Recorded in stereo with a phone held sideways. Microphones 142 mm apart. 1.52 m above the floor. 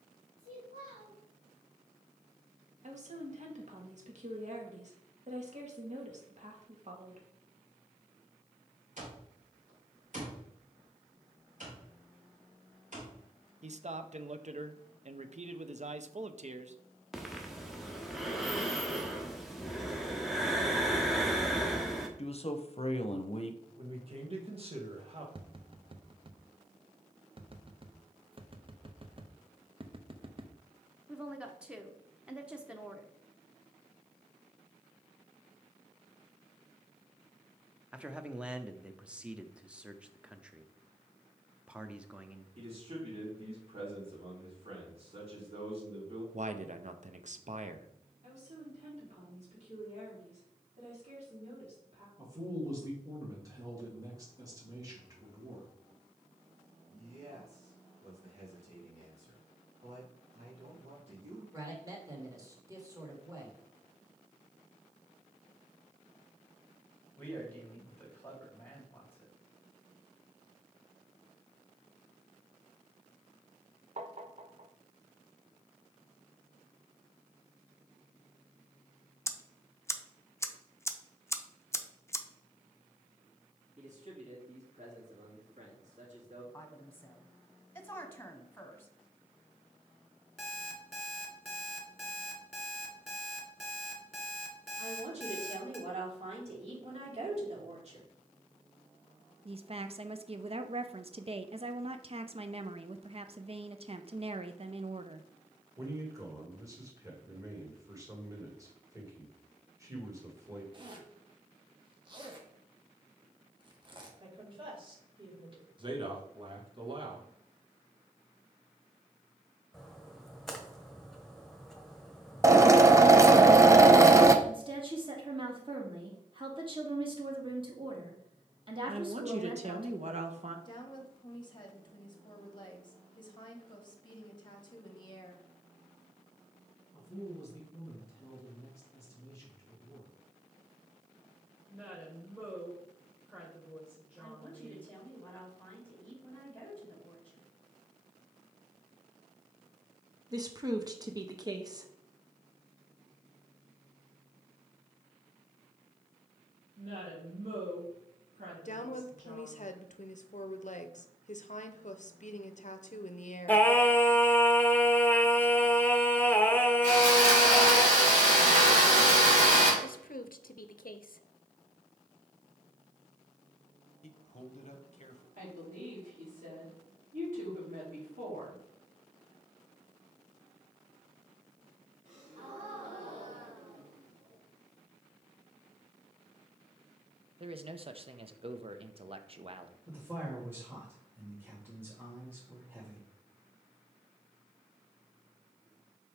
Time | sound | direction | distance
0.4 | a child speaking | 75° right (ahead or behind) | 2.5 m
2.8 | a woman speaking | 55° right (ahead or behind) | 1.7 m
9.0 | an alarm clock | 65° right (ahead or behind) | 3.5 m
13.6 | a man speaking | 55° right (ahead or behind) | 0.6 m
17.1 | breathing | centre (ahead or behind) | 1.0 m
22.2 | a man speaking | 45° left (ahead or behind) | 0.7 m
23.8 | a man speaking | 45° right (ahead or behind) | 1.6 m
25.4 | tapping | 40° right (ahead or behind) | 0.6 m
31.1 | a woman speaking | 10° right (ahead or behind) | 0.9 m
37.9 | a man speaking | 10° right (ahead or behind) | 0.7 m
42.5 | a man speaking | 45° right (ahead or behind) | 4 m
46.3 | a man speaking | 60° right (ahead or behind) | 0.7 m
48.2 | a woman speaking | 50° right (ahead or behind) | 3.5 m
52.2 | a man speaking | 25° right (ahead or behind) | 2.5 m
56.9 | a man speaking | 50° right (ahead or behind) | 2.5 m
61.5 | a man speaking | 25° right (ahead or behind) | 2.5 m
67.2 | a man speaking | 15° left (ahead or behind) | 3.5 m
74.0 | tapping | 50° right (ahead or behind) | 0.6 m
79.3 | ticking | 20° left (ahead or behind) | 0.6 m
83.8 | a man speaking | 55° right (ahead or behind) | 3 m
86.5 | a woman speaking | 15° left (ahead or behind) | 1.1 m
90.4 | an alarm clock | centre (ahead or behind) | 2.5 m
94.8 | a woman speaking | 50° right (ahead or behind) | 3.5 m
99.5 | a woman speaking | 45° right (ahead or behind) | 0.5 m
105.8 | a man speaking | 20° right (ahead or behind) | 2 m
110.7 | a zipper | 35° right (ahead or behind) | 1.2 m
114.2 | a woman speaking | 35° right (ahead or behind) | 4 m
115.8 | a man speaking | 35° right (ahead or behind) | 1.8 m
119.7 | a splash | centre (ahead or behind) | 1.3 m
122.4 | a drill | 20° right (ahead or behind) | 0.6 m
124.5 | a woman speaking | 35° right (ahead or behind) | 1.9 m
128.9 | a woman speaking | 50° right (ahead or behind) | 1.1 m
130.7 | a woman speaking | 35° left (ahead or behind) | 1.5 m
136.9 | a man speaking | 20° left (ahead or behind) | 3 m
141.7 | a woman speaking | 10° right (ahead or behind) | 1.6 m
144.2 | a woman speaking | 10° left (ahead or behind) | 3 m
150.3 | a woman speaking | 25° right (ahead or behind) | 0.7 m
156.8 | a woman speaking | 70° right (ahead or behind) | 3 m
158.7 | a woman speaking | 60° left (ahead or behind) | 0.7 m
163.5 | singing | 10° left (ahead or behind) | 0.8 m
166.8 | sawing | 65° right (ahead or behind) | 3 m
169.8 | a woman speaking | 90° left | 0.6 m
174.0 | a man speaking | 55° left (ahead or behind) | 0.9 m
175.4 | a woman speaking | 70° right (ahead or behind) | 3 m
182.1 | a gasp | 55° right (ahead or behind) | 3.5 m
187.4 | a man speaking | 40° right (ahead or behind) | 0.6 m
189.9 | a man speaking | 15° right (ahead or behind) | 2 m